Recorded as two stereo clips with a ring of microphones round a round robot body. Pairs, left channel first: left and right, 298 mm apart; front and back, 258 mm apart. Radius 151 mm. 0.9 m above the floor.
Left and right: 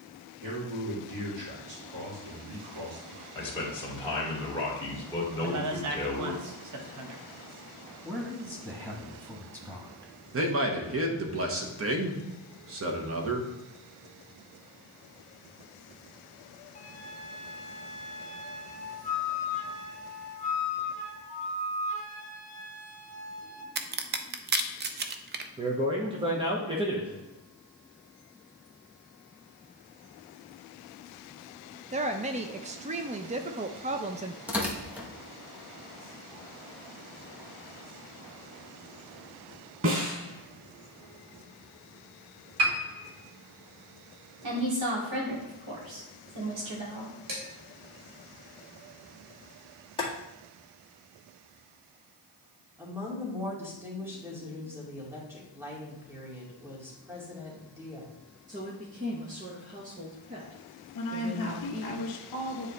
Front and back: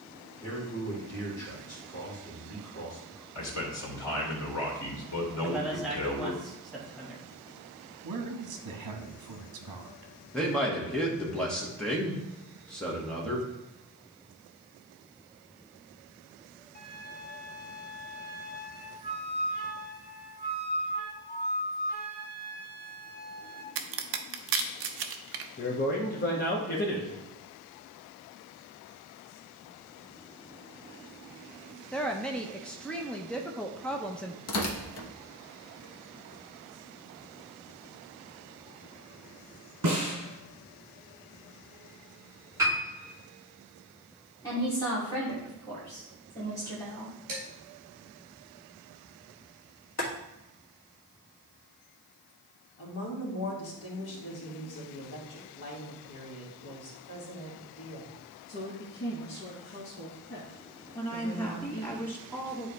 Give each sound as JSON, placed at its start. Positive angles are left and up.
{"t": 0.4, "sound": "a man speaking", "azimuth_deg": -75, "distance_m": 3.0}
{"t": 3.4, "sound": "a man speaking", "azimuth_deg": 10, "distance_m": 2.5}
{"t": 5.4, "sound": "a man speaking", "azimuth_deg": -90, "distance_m": 1.2}
{"t": 8.0, "sound": "a man speaking", "azimuth_deg": -170, "distance_m": 1.2}
{"t": 10.3, "sound": "a man speaking", "azimuth_deg": -85, "distance_m": 1.1}
{"t": 16.8, "sound": "a flute", "azimuth_deg": 35, "distance_m": 1.0}
{"t": 23.8, "sound": "a crack", "azimuth_deg": -145, "distance_m": 0.5}
{"t": 25.6, "sound": "a man speaking", "azimuth_deg": -30, "distance_m": 1.0}
{"t": 31.9, "sound": "a woman speaking", "azimuth_deg": -80, "distance_m": 0.5}
{"t": 34.5, "sound": "tearing paper", "azimuth_deg": -5, "distance_m": 1.1}
{"t": 39.8, "sound": "a snare drum", "azimuth_deg": -140, "distance_m": 3.5}
{"t": 42.6, "sound": "a piano", "azimuth_deg": -100, "distance_m": 3.5}
{"t": 44.4, "sound": "a woman speaking", "azimuth_deg": -80, "distance_m": 2.5}
{"t": 47.3, "sound": "dishes clattering", "azimuth_deg": -115, "distance_m": 3.0}
{"t": 50.0, "sound": "boiling", "azimuth_deg": 20, "distance_m": 1.9}
{"t": 52.8, "sound": "a woman speaking", "azimuth_deg": -5, "distance_m": 2.5}
{"t": 58.5, "sound": "a woman speaking", "azimuth_deg": -30, "distance_m": 1.3}
{"t": 61.0, "sound": "a woman speaking", "azimuth_deg": 70, "distance_m": 1.9}